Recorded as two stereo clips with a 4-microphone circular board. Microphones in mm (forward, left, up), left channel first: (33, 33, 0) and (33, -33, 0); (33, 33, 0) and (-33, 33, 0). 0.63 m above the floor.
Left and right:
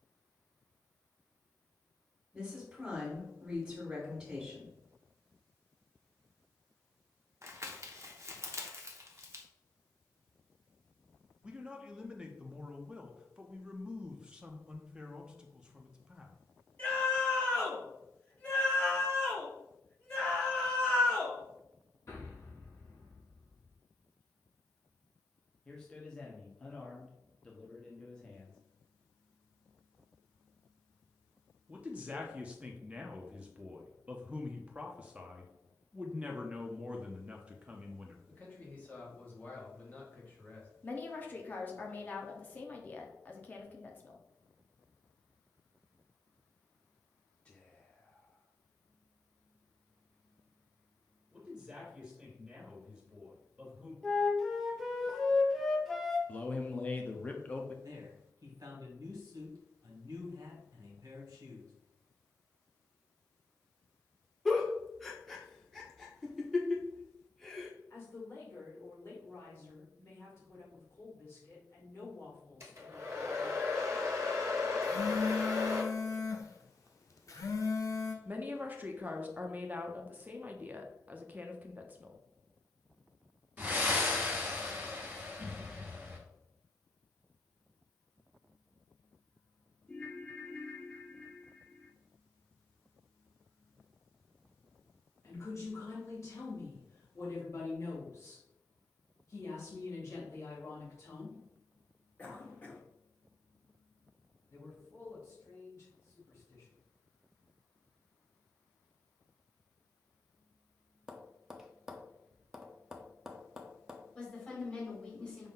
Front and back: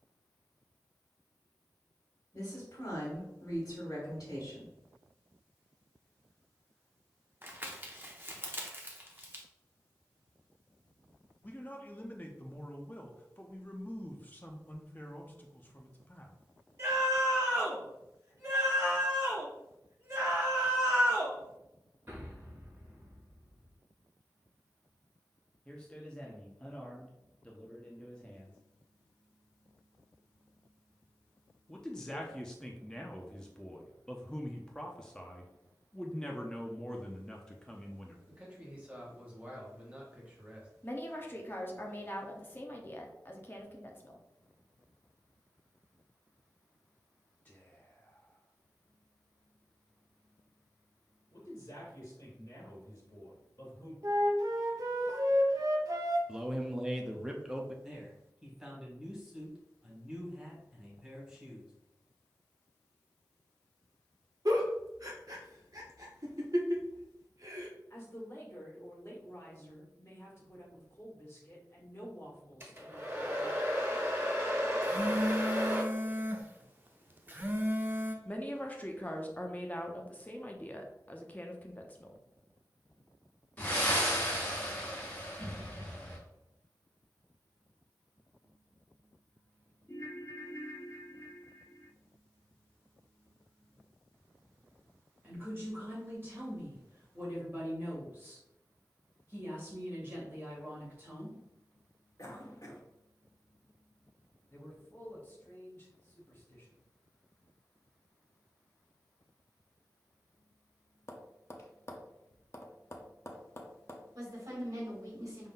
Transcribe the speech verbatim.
Missus Prime reads her recantation. We do not eliminate the moral will, but we remove some unfair obstacles from its path. No! No! No! Here stood his enemy, unarmed, delivered into his hands. What did Zacchaeus think now of his boy, of whom he prophesied, would never know more than enough to come in winter? The country he saw was wild, but not picturesque. Many of our streetcars are made out of the same idea as a can of condensed milk. What did Zacchaeus think now of his boy, of whom... Below him lay the ripped open air. He found a new suit, a new hat, and a pair of shoes. As the laggard or late riser may have to put up with cold biscuit and no waffles. Many of our streetcars are made out of the same idea as a can of condensed milk. And could you kindly tell me what everybody knows? He asked me in a gently ironic tone. They were full of strange superstition. Was the fundamental weakness in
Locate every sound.
2.3 s a woman speaking: 20° right, 1.9 m
7.4 s crumpling: 125° right, 0.8 m
11.4 s a man speaking: 30° right, 0.7 m
16.8 s a scream: 140° left, 2 m
22.1 s an explosion: 125° left, 2 m
25.6 s a man speaking: 40° left, 0.8 m
31.7 s a man speaking: 60° right, 0.6 m
38.3 s a man speaking: 125° left, 1.3 m
40.8 s a woman speaking: 40° left, 0.9 m
47.5 s whispering: 35° left, 0.6 m
51.3 s a man speaking: 25° right, 2 m
54.0 s a flute: 175° left, 0.7 m
56.3 s a man speaking: 115° left, 0.6 m
57.8 s a man speaking: 100° right, 1.5 m
64.5 s a giggle: 175° left, 0.9 m
67.9 s a woman speaking: 45° left, 2.0 m
72.6 s a hair dryer: 130° right, 1.3 m
74.8 s a phone buzzing: 120° left, 0.5 m
78.2 s a woman speaking: 45° right, 0.7 m
83.6 s breathing: 45° right, 1.3 m
89.9 s a ringtone: 20° left, 0.7 m
95.2 s a woman speaking: 125° left, 2.5 m
102.2 s a cough: 25° left, 1.4 m
104.5 s a man speaking: 55° left, 2.5 m
111.1 s tapping: 15° right, 0.7 m
114.2 s a woman speaking: 160° left, 1.9 m